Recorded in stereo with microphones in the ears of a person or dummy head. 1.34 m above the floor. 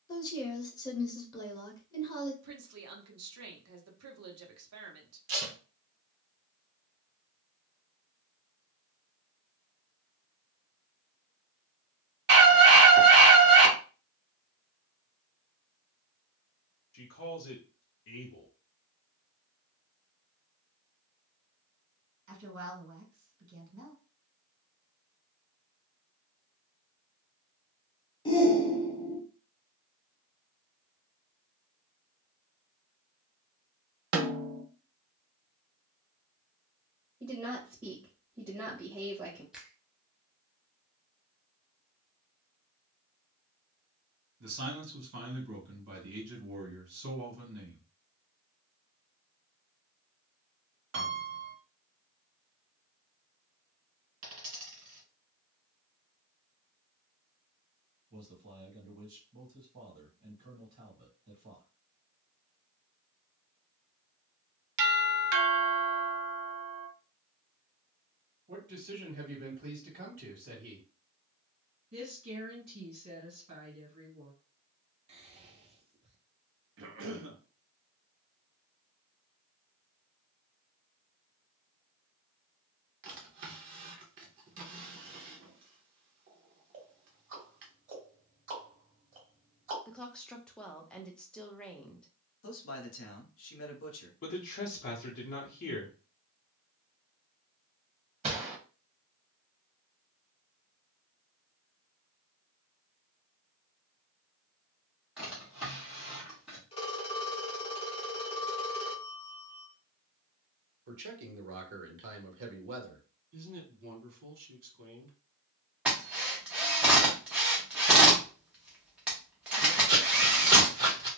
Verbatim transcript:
"Oh, cheers," said Missus Blaylock, in Holly princely unconstraint has the privilege of experiment. She calls it able. After a while, the wax began to melt. He did not speak. He did not behave like a... The silence was finally broken by the aged warrior so often named. Was the flag under which both his father and Colonel Talbot had fought. "What decision have you been pleased to come to?" said he. This guarantee satisfied everyone. The clock struck twelve, and it still rained. Close by the town, she met a butcher. But the trespasser did not hear. For checking the rocker in time of heavy weather. "Isn't it wonderful?" she exclaimed.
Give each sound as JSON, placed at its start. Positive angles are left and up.
{"t": 0.1, "sound": "a woman speaking", "side_deg": 20, "distance_m": 0.8}
{"t": 2.4, "sound": "a woman speaking", "side_deg": -80, "distance_m": 0.9}
{"t": 5.3, "sound": "tape being pulled", "side_deg": -40, "distance_m": 0.6}
{"t": 12.3, "sound": "a scream", "side_deg": -55, "distance_m": 1.1}
{"t": 16.9, "sound": "a man speaking", "side_deg": 60, "distance_m": 0.6}
{"t": 22.3, "sound": "a woman speaking", "side_deg": -70, "distance_m": 1.4}
{"t": 28.2, "sound": "a shout", "side_deg": 25, "distance_m": 0.7}
{"t": 34.1, "sound": "a snare drum", "side_deg": -50, "distance_m": 0.7}
{"t": 37.2, "sound": "a woman speaking", "side_deg": -20, "distance_m": 0.9}
{"t": 39.5, "sound": "a finger snap", "side_deg": -5, "distance_m": 0.7}
{"t": 44.4, "sound": "a man speaking", "side_deg": -70, "distance_m": 1.4}
{"t": 50.9, "sound": "a piano", "side_deg": -65, "distance_m": 1.2}
{"t": 54.2, "sound": "a dropped coin", "side_deg": -45, "distance_m": 1.8}
{"t": 58.1, "sound": "a man speaking", "side_deg": -45, "distance_m": 1.4}
{"t": 64.8, "sound": "a doorbell", "side_deg": -70, "distance_m": 1.4}
{"t": 68.5, "sound": "a man speaking", "side_deg": -50, "distance_m": 1.4}
{"t": 71.9, "sound": "a woman speaking", "side_deg": -45, "distance_m": 1.5}
{"t": 75.1, "sound": "whispering", "side_deg": -35, "distance_m": 0.5}
{"t": 76.8, "sound": "a cough", "side_deg": -65, "distance_m": 0.8}
{"t": 83.0, "sound": "a drawer", "side_deg": -40, "distance_m": 0.8}
{"t": 86.7, "sound": "ticking", "side_deg": -40, "distance_m": 1.6}
{"t": 89.8, "sound": "a woman speaking", "side_deg": 5, "distance_m": 0.5}
{"t": 92.4, "sound": "a man speaking", "side_deg": 60, "distance_m": 0.9}
{"t": 94.2, "sound": "a man speaking", "side_deg": 45, "distance_m": 0.7}
{"t": 98.2, "sound": "a gunshot", "side_deg": -35, "distance_m": 1.0}
{"t": 105.2, "sound": "a drawer", "side_deg": 0, "distance_m": 0.9}
{"t": 106.7, "sound": "a phone ringing", "side_deg": 30, "distance_m": 0.8}
{"t": 110.9, "sound": "a man speaking", "side_deg": -65, "distance_m": 0.9}
{"t": 113.3, "sound": "a man speaking", "side_deg": -50, "distance_m": 1.2}
{"t": 115.8, "sound": "a drill", "side_deg": -5, "distance_m": 0.7}
{"t": 119.9, "sound": "crumpling", "side_deg": -20, "distance_m": 1.0}